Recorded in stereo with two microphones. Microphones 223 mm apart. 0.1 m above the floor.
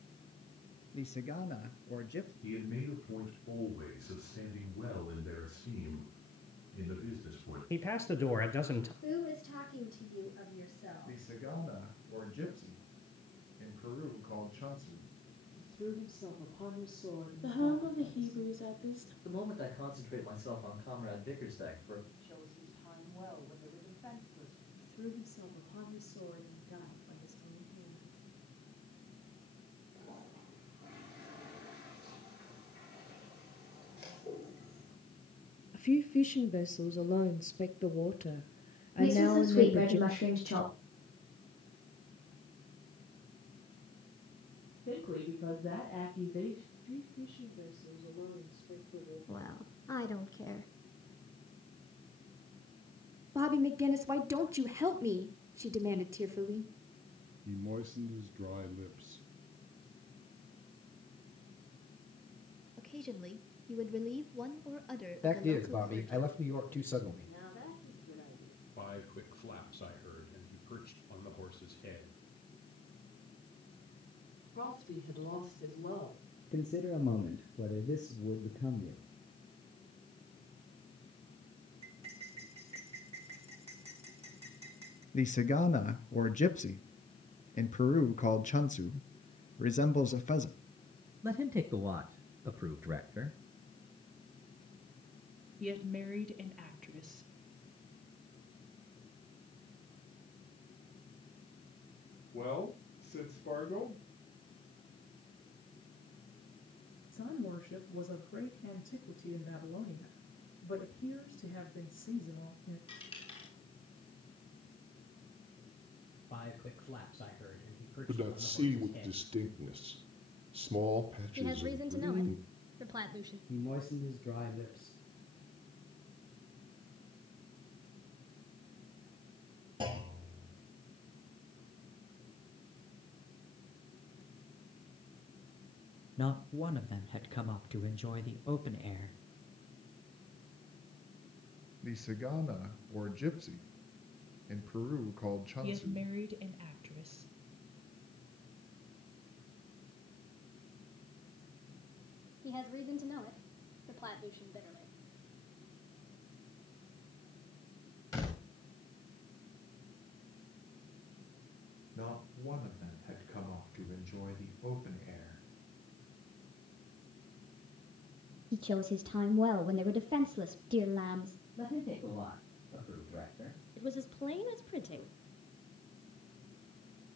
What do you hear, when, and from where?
0.9 s a man speaking: 25° left (ahead or behind), 1.2 m; by 2.3 s 55° left (ahead or behind), 1.9 m
2.4 s a man speaking: 80° left, 8 m
7.7 s a man speaking: 10° left (ahead or behind), 2 m
9.0 s a woman speaking: 70° left (ahead or behind), 4.5 m
11.1 s a man speaking: 60° left (ahead or behind), 6 m
15.6 s a woman speaking: 20° left (ahead or behind), 4.5 m
17.4 s a woman speaking: 60° left (ahead or behind), 3.5 m
19.2 s a man speaking: 50° left (ahead or behind), 9.5 m
22.1 s a woman speaking: 20° left (ahead or behind), 9.5 m
24.8 s a woman speaking: 45° left (ahead or behind), 7.5 m
29.9 s a toilet flushing: 45° left (ahead or behind), 8.5 m
35.7 s a woman speaking: 35° left (ahead or behind), 1.6 m
39.0 s a woman speaking: 75° left (ahead or behind), 4 m
44.9 s a woman speaking: 45° left (ahead or behind), 6 m
46.7 s a woman speaking: 45° left (ahead or behind), 8 m
49.3 s a woman speaking: 15° left (ahead or behind), 1.5 m
53.4 s a woman speaking: 15° right (ahead or behind), 1.8 m
57.5 s a man speaking: 35° right (ahead or behind), 1.3 m
62.8 s a woman speaking: centre (ahead or behind), 1.7 m
65.2 s a man speaking: 10° left (ahead or behind), 3.5 m
67.2 s a woman speaking: 70° left (ahead or behind), 7.5 m
68.8 s a man speaking: 45° left (ahead or behind), 4.5 m
74.5 s a woman speaking: 50° left (ahead or behind), 9.5 m
76.5 s a man speaking: 35° left (ahead or behind), 2.5 m
81.8 s cutlery clinking: 30° right (ahead or behind), 3 m
85.1 s a man speaking: 35° left (ahead or behind), 1.2 m
91.2 s a man speaking: 10° right (ahead or behind), 1.2 m
95.6 s a woman speaking: centre (ahead or behind), 2 m
102.3 s a man speaking: 50° left (ahead or behind), 8 m
107.1 s a woman speaking: 60° left (ahead or behind), 5 m
112.9 s a dropped coin: 25° left (ahead or behind), 7 m
116.3 s a man speaking: 40° left (ahead or behind), 3.5 m
118.1 s a man speaking: 25° right (ahead or behind), 3 m
121.4 s a woman speaking: 15° right (ahead or behind), 1.2 m
123.5 s a man speaking: 40° left (ahead or behind), 2.5 m
129.8 s a clunk: 20° right (ahead or behind), 3 m
136.2 s a man speaking: 25° left (ahead or behind), 1.5 m
141.8 s a man speaking: centre (ahead or behind), 1.8 m
145.6 s a woman speaking: 25° right (ahead or behind), 1.9 m
152.4 s a woman speaking: 15° left (ahead or behind), 3 m
158.1 s a door slam: 15° left (ahead or behind), 6 m
161.9 s a man speaking: 55° left (ahead or behind), 4.5 m
168.5 s a woman speaking: 20° right (ahead or behind), 2 m
171.6 s a man speaking: 35° left (ahead or behind), 7 m
173.8 s a woman speaking: 30° left (ahead or behind), 1.3 m